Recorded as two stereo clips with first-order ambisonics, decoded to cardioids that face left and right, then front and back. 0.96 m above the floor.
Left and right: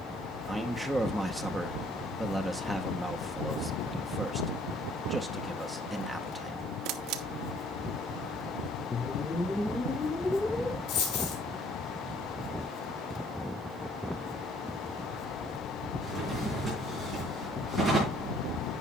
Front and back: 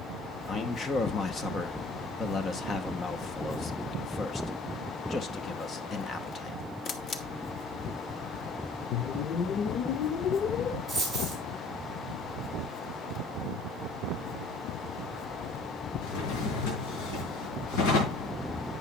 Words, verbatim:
I'm sure of my supper, but let us have a mouthful of something first, just to give us an appetite.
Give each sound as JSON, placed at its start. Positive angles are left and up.
{"t": 0.5, "sound": "a man speaking", "azimuth_deg": -5, "distance_m": 0.8}
{"t": 6.8, "sound": "a camera shutter", "azimuth_deg": -60, "distance_m": 1.0}
{"t": 8.9, "sound": "a whoosh", "azimuth_deg": 15, "distance_m": 0.7}
{"t": 10.9, "sound": "a dropped coin", "azimuth_deg": 80, "distance_m": 4.5}
{"t": 16.0, "sound": "a drawer", "azimuth_deg": 10, "distance_m": 6.5}